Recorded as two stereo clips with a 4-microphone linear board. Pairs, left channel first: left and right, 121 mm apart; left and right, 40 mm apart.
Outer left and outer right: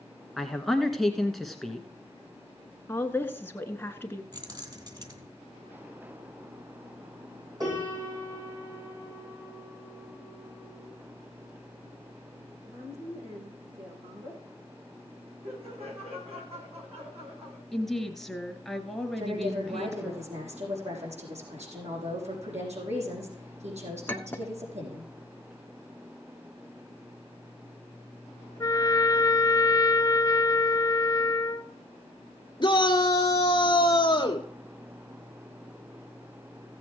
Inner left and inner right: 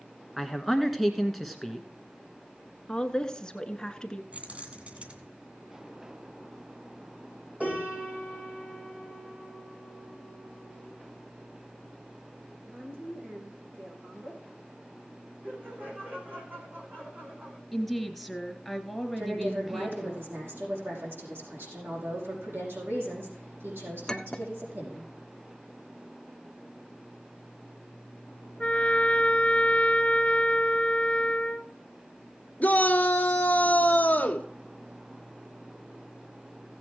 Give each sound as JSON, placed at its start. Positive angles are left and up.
{"t": 0.4, "sound": "a man speaking", "side_deg": 0, "distance_m": 1.0}
{"t": 2.9, "sound": "a woman speaking", "side_deg": 20, "distance_m": 1.2}
{"t": 4.3, "sound": "keys jangling", "side_deg": -40, "distance_m": 2.5}
{"t": 7.6, "sound": "a piano", "side_deg": -35, "distance_m": 7.0}
{"t": 12.6, "sound": "a woman speaking", "side_deg": -65, "distance_m": 6.5}
{"t": 15.4, "sound": "laughter", "side_deg": -60, "distance_m": 6.0}
{"t": 17.7, "sound": "a woman speaking", "side_deg": 0, "distance_m": 1.4}
{"t": 19.2, "sound": "a woman speaking", "side_deg": -75, "distance_m": 5.5}
{"t": 24.1, "sound": "a clink", "side_deg": 20, "distance_m": 0.6}
{"t": 28.6, "sound": "a trumpet", "side_deg": 35, "distance_m": 0.8}
{"t": 32.6, "sound": "a shout", "side_deg": 40, "distance_m": 1.8}